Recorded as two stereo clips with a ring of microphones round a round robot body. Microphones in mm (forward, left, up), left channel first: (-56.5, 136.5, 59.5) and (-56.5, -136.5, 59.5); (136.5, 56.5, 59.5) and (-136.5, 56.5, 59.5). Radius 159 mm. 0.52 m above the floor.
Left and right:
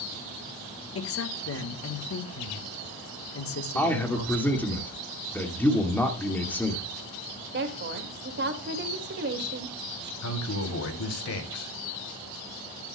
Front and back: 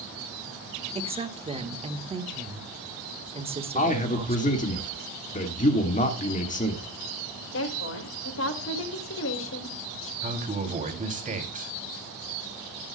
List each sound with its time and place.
0.9 s a woman speaking: 115° left, 1.3 m
3.8 s a man speaking: 15° left, 1.4 m
7.5 s a woman speaking: 40° right, 1.9 m
10.2 s a man speaking: 120° left, 3 m